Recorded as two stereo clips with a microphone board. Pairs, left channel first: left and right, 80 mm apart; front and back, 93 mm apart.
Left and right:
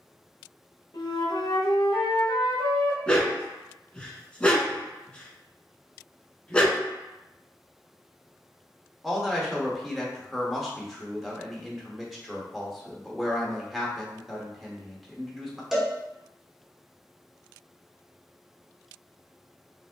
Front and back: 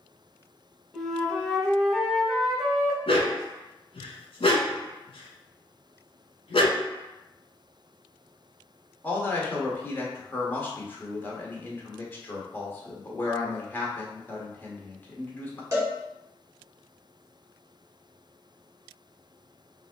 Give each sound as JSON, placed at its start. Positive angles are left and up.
{"t": 0.9, "sound": "a flute", "azimuth_deg": 90, "distance_m": 1.0}
{"t": 3.1, "sound": "a dog barking", "azimuth_deg": 10, "distance_m": 1.0}
{"t": 9.0, "sound": "a man speaking", "azimuth_deg": -5, "distance_m": 1.0}
{"t": 15.7, "sound": "a cowbell", "azimuth_deg": -170, "distance_m": 1.3}